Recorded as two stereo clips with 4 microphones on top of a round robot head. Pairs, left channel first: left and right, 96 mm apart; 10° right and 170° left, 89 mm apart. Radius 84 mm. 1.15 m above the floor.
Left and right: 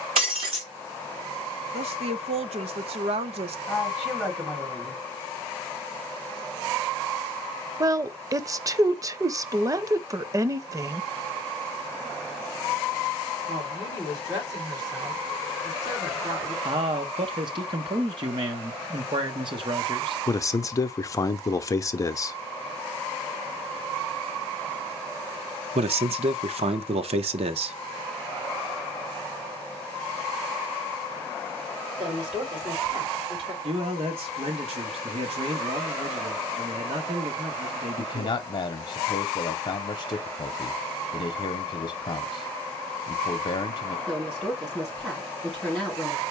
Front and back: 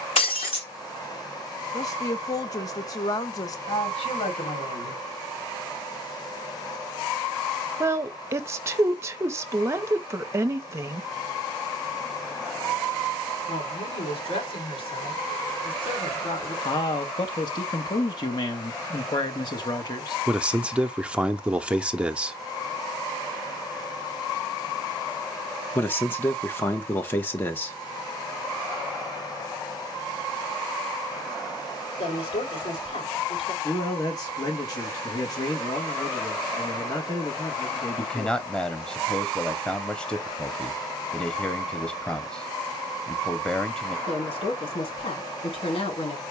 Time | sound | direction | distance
0.2 | breaking glass | 50° right | 1.2 m
1.7 | a woman speaking | 65° right | 0.7 m
3.7 | a man speaking | 10° right | 3.5 m
7.8 | a woman speaking | 135° right | 0.7 m
13.5 | a woman speaking | 30° right | 4 m
16.6 | a man speaking | 50° right | 1.2 m
20.3 | a man speaking | 100° left | 0.6 m
25.8 | a man speaking | 80° right | 0.7 m
32.0 | a woman speaking | 35° right | 3.5 m
33.6 | a man speaking | 65° right | 1.5 m
38.0 | a man speaking | 65° left | 0.8 m
44.1 | a woman speaking | 5° right | 3 m